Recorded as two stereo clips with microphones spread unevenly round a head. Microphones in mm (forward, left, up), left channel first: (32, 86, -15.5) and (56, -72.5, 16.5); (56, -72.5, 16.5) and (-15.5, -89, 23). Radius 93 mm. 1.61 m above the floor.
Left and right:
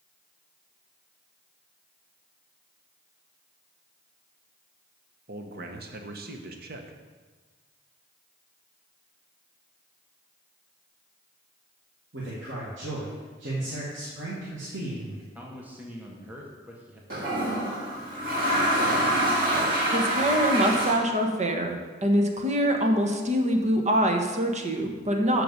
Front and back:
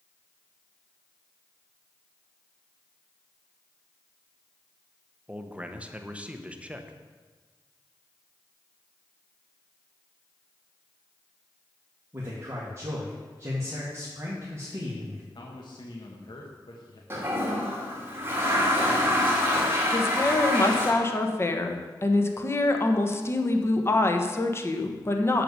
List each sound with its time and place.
5.3 s a man speaking: 95° right, 1.1 m
12.1 s a man speaking: 115° right, 1.9 m
15.3 s a man speaking: straight ahead, 1.4 m
17.1 s a toilet flushing: 115° right, 2.5 m
19.9 s a woman speaking: 40° right, 1.3 m